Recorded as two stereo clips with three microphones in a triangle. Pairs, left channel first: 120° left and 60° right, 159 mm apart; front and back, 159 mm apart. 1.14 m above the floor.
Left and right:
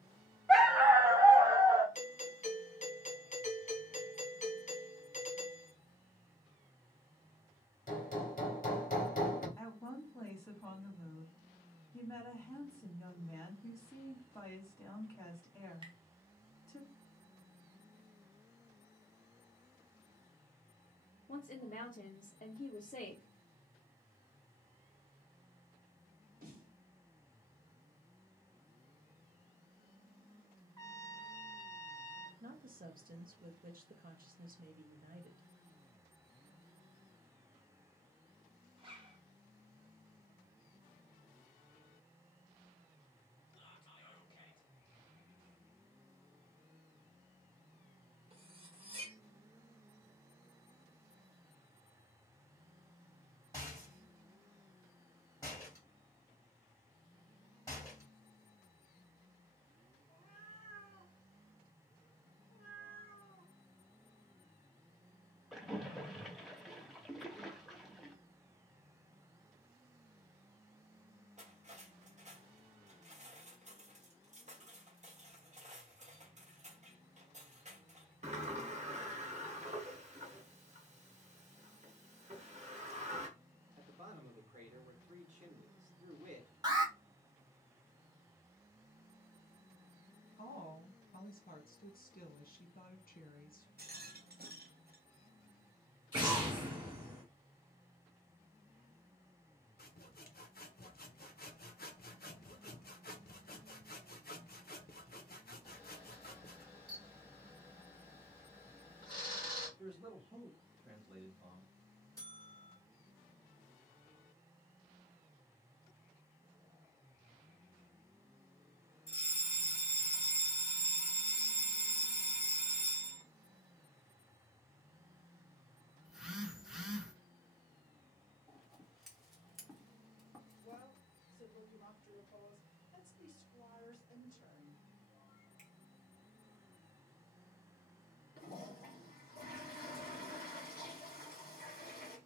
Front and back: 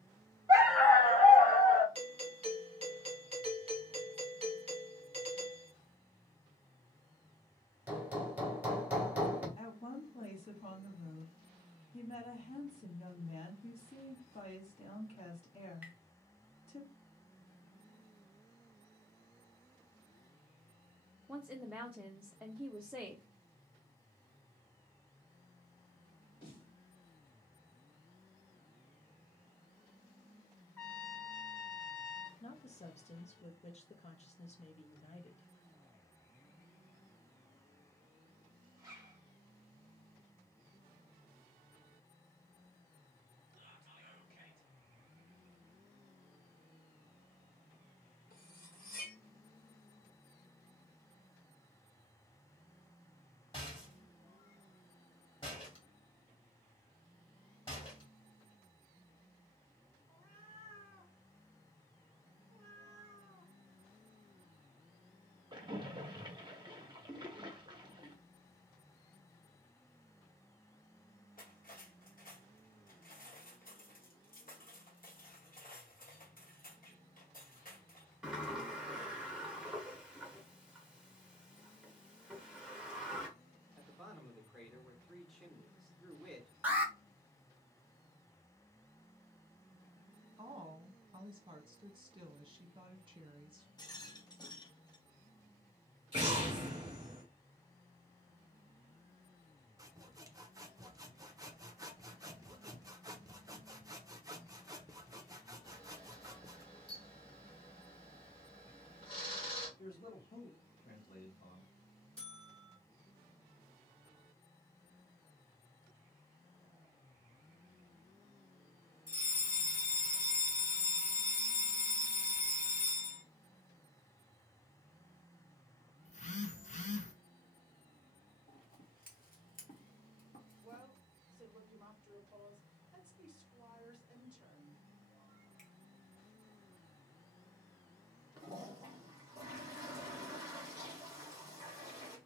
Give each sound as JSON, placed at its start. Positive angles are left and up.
{"t": 0.5, "sound": "a dog barking", "azimuth_deg": -155, "distance_m": 0.5}
{"t": 1.9, "sound": "a doorbell", "azimuth_deg": 140, "distance_m": 0.8}
{"t": 7.9, "sound": "hammering", "azimuth_deg": 100, "distance_m": 1.2}
{"t": 9.6, "sound": "a woman speaking", "azimuth_deg": 50, "distance_m": 1.7}
{"t": 15.8, "sound": "tapping", "azimuth_deg": -105, "distance_m": 0.5}
{"t": 21.3, "sound": "a woman speaking", "azimuth_deg": 100, "distance_m": 0.5}
{"t": 26.4, "sound": "a snare drum", "azimuth_deg": -50, "distance_m": 1.1}
{"t": 30.8, "sound": "a trumpet", "azimuth_deg": 70, "distance_m": 1.0}
{"t": 32.4, "sound": "a woman speaking", "azimuth_deg": -40, "distance_m": 0.6}
{"t": 38.8, "sound": "a zipper", "azimuth_deg": -115, "distance_m": 0.8}
{"t": 43.6, "sound": "whispering", "azimuth_deg": 175, "distance_m": 0.6}
{"t": 48.3, "sound": "cutlery clinking", "azimuth_deg": -10, "distance_m": 1.0}
{"t": 53.5, "sound": "a rattle", "azimuth_deg": 55, "distance_m": 1.7}
{"t": 60.1, "sound": "a cat meowing", "azimuth_deg": 70, "distance_m": 1.1}
{"t": 65.5, "sound": "a splash", "azimuth_deg": -150, "distance_m": 0.7}
{"t": 71.4, "sound": "cutlery clinking", "azimuth_deg": -20, "distance_m": 0.8}
{"t": 78.2, "sound": "a sliding door", "azimuth_deg": -95, "distance_m": 1.0}
{"t": 83.8, "sound": "a man speaking", "azimuth_deg": -90, "distance_m": 0.9}
{"t": 86.6, "sound": "an alarm", "azimuth_deg": -105, "distance_m": 0.8}
{"t": 90.4, "sound": "a woman speaking", "azimuth_deg": 125, "distance_m": 1.0}
{"t": 93.8, "sound": "a rattle", "azimuth_deg": -60, "distance_m": 0.5}
{"t": 96.1, "sound": "an explosion", "azimuth_deg": -125, "distance_m": 1.1}
{"t": 99.8, "sound": "sawing", "azimuth_deg": 110, "distance_m": 0.6}
{"t": 105.6, "sound": "a camera shutter", "azimuth_deg": 60, "distance_m": 1.3}
{"t": 109.8, "sound": "a man speaking", "azimuth_deg": 25, "distance_m": 1.1}
{"t": 112.2, "sound": "a buzzer", "azimuth_deg": 55, "distance_m": 1.3}
{"t": 119.1, "sound": "a fire alarm", "azimuth_deg": 55, "distance_m": 1.9}
{"t": 126.0, "sound": "a phone buzzing", "azimuth_deg": 25, "distance_m": 0.5}
{"t": 128.5, "sound": "scissors", "azimuth_deg": 30, "distance_m": 0.9}
{"t": 130.6, "sound": "a woman speaking", "azimuth_deg": 100, "distance_m": 1.1}
{"t": 135.6, "sound": "a finger snap", "azimuth_deg": 85, "distance_m": 1.3}
{"t": 138.4, "sound": "a toilet flushing", "azimuth_deg": 110, "distance_m": 1.2}